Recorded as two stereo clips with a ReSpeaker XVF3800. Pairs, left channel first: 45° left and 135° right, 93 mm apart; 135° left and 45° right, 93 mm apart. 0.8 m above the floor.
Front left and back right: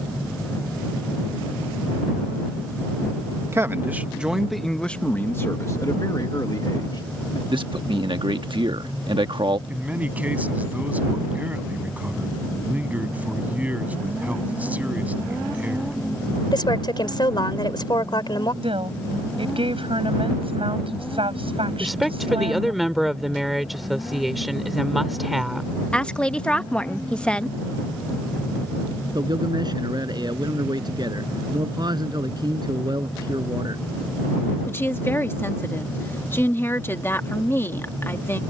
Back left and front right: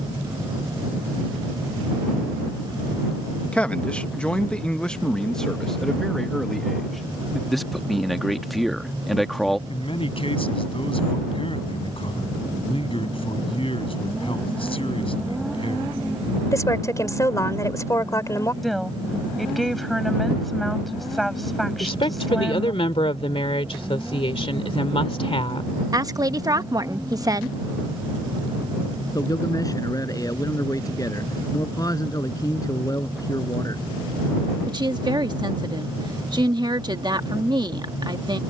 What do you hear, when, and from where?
3.5 s a man speaking: 160° right; by 7.4 s 45° left
7.5 s a man speaking: 135° right
9.7 s a man speaking: 150° left
16.5 s a woman speaking: 80° left
18.6 s a woman speaking: 135° right
21.8 s a woman speaking: 135° left
25.9 s a woman speaking: 30° right
29.1 s a man speaking: 175° right
34.7 s a woman speaking: 15° right